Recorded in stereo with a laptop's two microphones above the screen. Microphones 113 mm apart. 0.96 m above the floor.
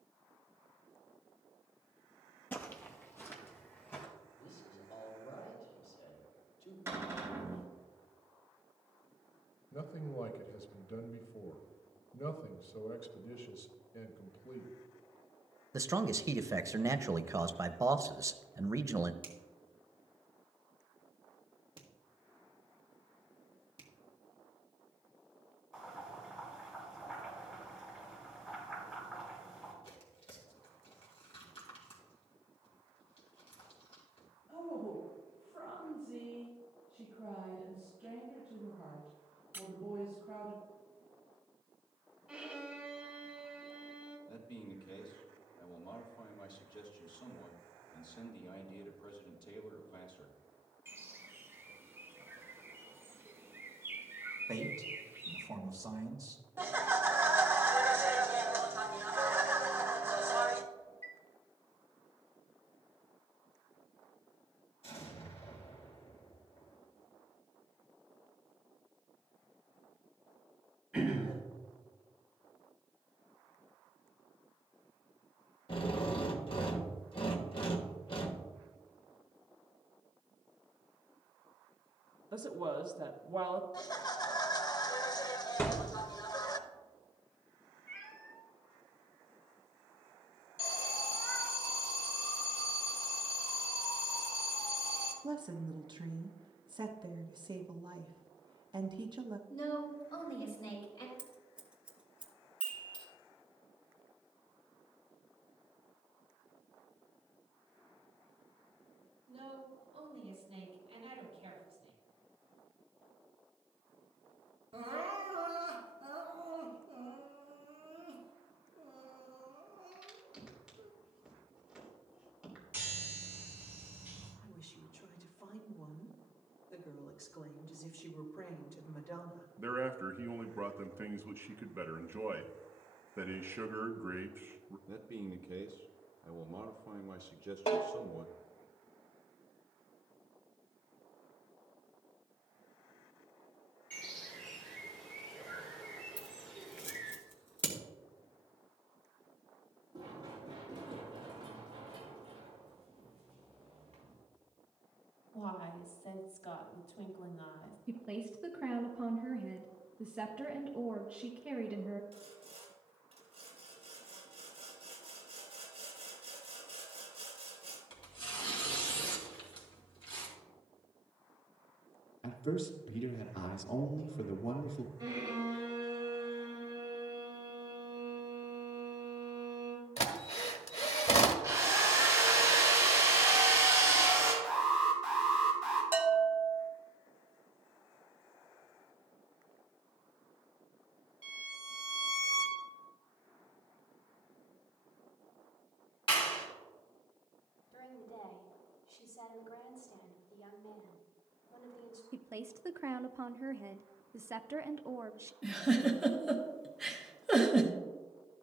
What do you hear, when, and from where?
2.5 s footsteps: 20° left (ahead or behind), 1.1 m
4.4 s a man speaking: 65° left (ahead or behind), 3 m
6.9 s a cupboard door: 20° right (ahead or behind), 3.5 m
9.7 s a man speaking: 55° left (ahead or behind), 1.0 m
15.7 s a man speaking: 30° right (ahead or behind), 0.7 m
19.2 s a finger snap: 50° right (ahead or behind), 1.4 m
25.7 s boiling: 5° left (ahead or behind), 5.5 m
29.8 s tearing paper: 55° left (ahead or behind), 3 m
34.5 s a woman speaking: 10° right (ahead or behind), 5.5 m
39.5 s a squeak: 15° right (ahead or behind), 0.8 m
42.3 s a violin: 5° right (ahead or behind), 1.9 m
44.3 s a man speaking: 40° left (ahead or behind), 1.8 m
50.9 s a bird: 20° right (ahead or behind), 1.4 m
54.5 s a man speaking: 30° right (ahead or behind), 1.3 m
56.6 s laughter: 25° right (ahead or behind), 0.7 m
61.0 s a chime: 65° right (ahead or behind), 0.8 m
64.8 s an explosion: 60° left (ahead or behind), 2.5 m
70.9 s throat clearing: 5° right (ahead or behind), 4 m
75.7 s a drill: 55° left (ahead or behind), 1.0 m
82.3 s a woman speaking: 40° right (ahead or behind), 1.0 m
83.7 s laughter: 35° left (ahead or behind), 1.0 m
85.6 s a thud: 20° left (ahead or behind), 1.2 m
87.9 s a cat meowing: 20° left (ahead or behind), 2.5 m
90.6 s an alarm: 80° left, 3 m
95.2 s a woman speaking: 45° right (ahead or behind), 0.9 m
99.5 s a woman speaking: 50° left (ahead or behind), 4 m
101.2 s scissors: 10° right (ahead or behind), 1.1 m
102.6 s a chime: 15° left (ahead or behind), 2 m
109.2 s a woman speaking: 65° right (ahead or behind), 5.5 m
114.7 s crying: 60° right (ahead or behind), 2.5 m
119.9 s a crack: 5° right (ahead or behind), 3 m
122.7 s a chime: 15° right (ahead or behind), 5.5 m
124.4 s a woman speaking: 25° left (ahead or behind), 2.5 m
129.6 s a man speaking: 25° right (ahead or behind), 0.7 m
134.9 s a man speaking: 35° right (ahead or behind), 0.6 m
137.7 s a snare drum: 85° left, 3 m
143.9 s a bird: 15° left (ahead or behind), 4 m
146.2 s scissors: 20° left (ahead or behind), 1.7 m
149.9 s running footsteps: 40° right (ahead or behind), 5.5 m; by 154.2 s 80° right, 6 m
155.3 s a woman speaking: 70° left (ahead or behind), 2.5 m
157.9 s a woman speaking: 10° right (ahead or behind), 0.9 m
162.1 s sawing: 75° right (ahead or behind), 4 m
167.9 s tearing paper: 50° left (ahead or behind), 2 m
172.2 s a man speaking: 65° left (ahead or behind), 2.5 m
175.0 s a violin: 40° right (ahead or behind), 2.5 m
180.0 s a drill: 70° left (ahead or behind), 1.5 m
181.4 s a drill: 25° right (ahead or behind), 5.5 m
184.4 s an alarm: centre (ahead or behind), 4.5 m
185.9 s a bell: 15° right (ahead or behind), 0.9 m
191.2 s a violin: 90° left, 3 m
196.1 s a clap: 45° left (ahead or behind), 2.5 m
197.7 s a woman speaking: 70° left (ahead or behind), 3.5 m
202.1 s a woman speaking: 25° right (ahead or behind), 0.5 m
205.4 s a giggle: centre (ahead or behind), 1.2 m